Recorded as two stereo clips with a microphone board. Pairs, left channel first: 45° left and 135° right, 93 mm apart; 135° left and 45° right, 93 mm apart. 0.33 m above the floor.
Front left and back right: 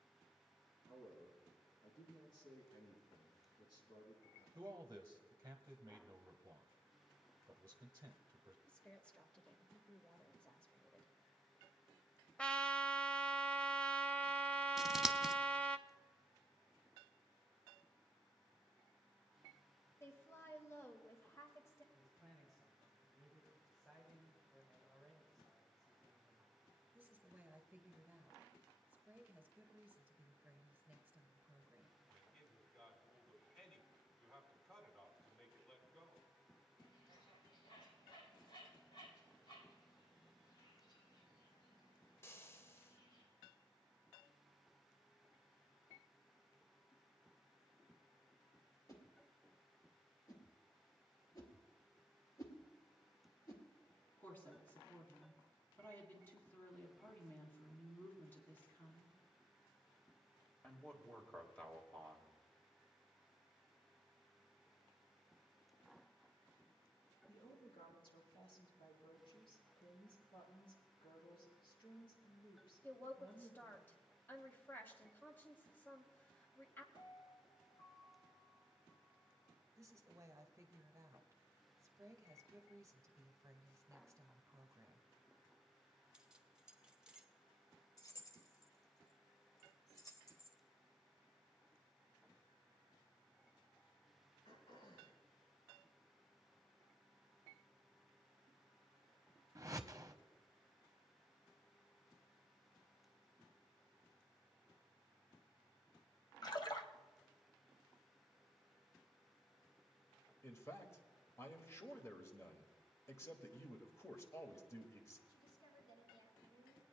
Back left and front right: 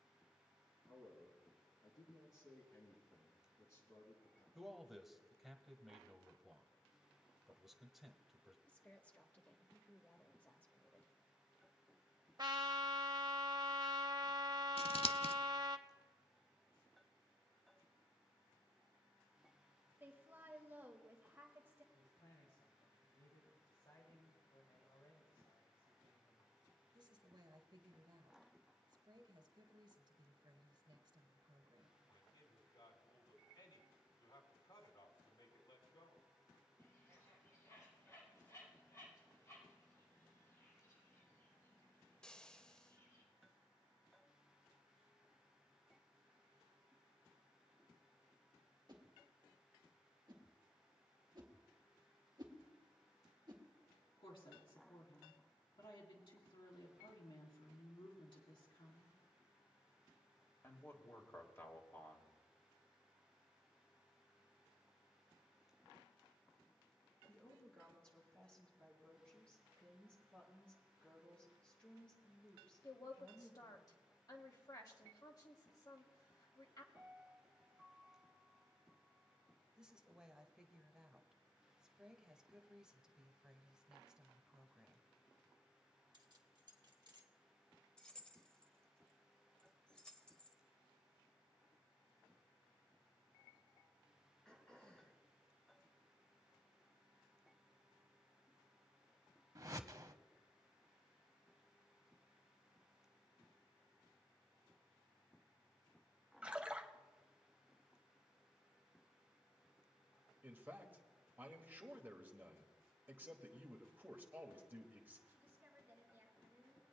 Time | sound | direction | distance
0.9 | a man speaking | 85° left | 3.5 m
4.5 | a man speaking | 130° right | 0.9 m
8.7 | a woman speaking | 100° left | 0.9 m
12.4 | a trumpet | 30° right | 0.6 m
14.8 | scissors | 140° left | 0.5 m
20.0 | a woman speaking | 10° left | 1.3 m
21.9 | a man speaking | 135° left | 1.8 m
26.9 | a woman speaking | 65° right | 2 m
32.1 | a man speaking | 125° left | 2.5 m
36.8 | a bird | 80° left | 5.5 m
42.2 | frying | 65° left | 0.6 m
48.9 | a whoosh | 5° right | 2.0 m
54.2 | a woman speaking | 110° left | 3 m
60.6 | a man speaking | 110° left | 1.6 m
67.3 | a woman speaking | 55° left | 4 m
72.8 | a woman speaking | 105° left | 1.8 m
76.9 | a piano | 35° left | 3 m
79.8 | a woman speaking | 125° right | 1.0 m
86.1 | keys jangling | 55° right | 1.2 m
88.0 | keys jangling | 60° left | 0.9 m
94.5 | throat clearing | 55° left | 5.5 m
99.5 | a whoosh | 85° right | 0.9 m
106.4 | a splash | 30° left | 1.0 m
110.4 | a man speaking | 10° left | 1.2 m
115.3 | a woman speaking | 20° left | 3 m